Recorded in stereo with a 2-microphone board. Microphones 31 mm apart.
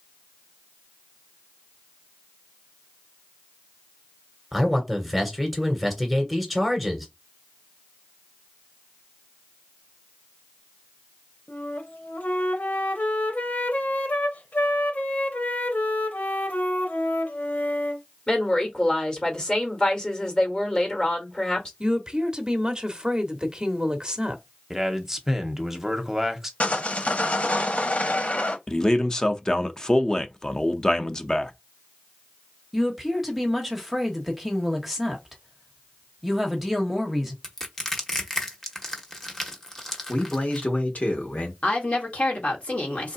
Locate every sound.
4.5 s a man speaking: 5° left (ahead or behind), 1.6 m
11.5 s a flute: 60° left (ahead or behind), 0.8 m
18.3 s a woman speaking: 25° left (ahead or behind), 1.4 m
21.8 s a woman speaking: 25° right (ahead or behind), 1.0 m
24.7 s a man speaking: 10° right (ahead or behind), 0.9 m
26.6 s sawing: 55° left (ahead or behind), 0.9 m
28.7 s a man speaking: 20° left (ahead or behind), 0.6 m
32.7 s a woman speaking: 5° right (ahead or behind), 1.2 m
37.4 s crushing: 15° left (ahead or behind), 1.1 m
40.1 s a man speaking: 50° left (ahead or behind), 1.4 m
41.6 s a woman speaking: 50° left (ahead or behind), 1.8 m